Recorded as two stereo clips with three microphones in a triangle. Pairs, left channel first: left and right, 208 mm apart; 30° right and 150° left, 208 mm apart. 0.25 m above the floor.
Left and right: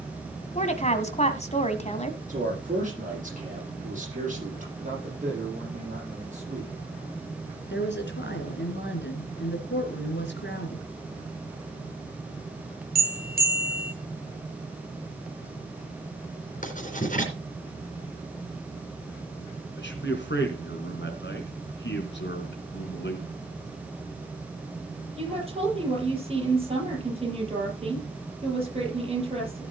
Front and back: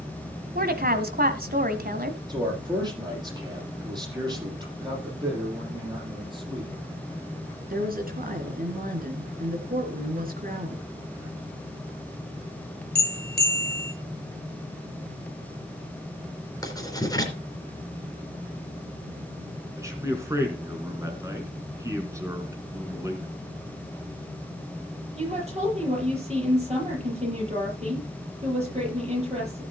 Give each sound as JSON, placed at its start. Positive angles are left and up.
{"t": 0.6, "sound": "a woman speaking", "azimuth_deg": 135, "distance_m": 1.4}
{"t": 2.3, "sound": "a man speaking", "azimuth_deg": -140, "distance_m": 7.5}
{"t": 4.8, "sound": "a man speaking", "azimuth_deg": -145, "distance_m": 8.5}
{"t": 7.7, "sound": "a woman speaking", "azimuth_deg": 110, "distance_m": 3.0}
{"t": 12.9, "sound": "a bell", "azimuth_deg": -55, "distance_m": 2.5}
{"t": 16.6, "sound": "writing", "azimuth_deg": 40, "distance_m": 3.5}
{"t": 19.8, "sound": "a man speaking", "azimuth_deg": 75, "distance_m": 3.5}
{"t": 25.1, "sound": "a woman speaking", "azimuth_deg": -150, "distance_m": 8.0}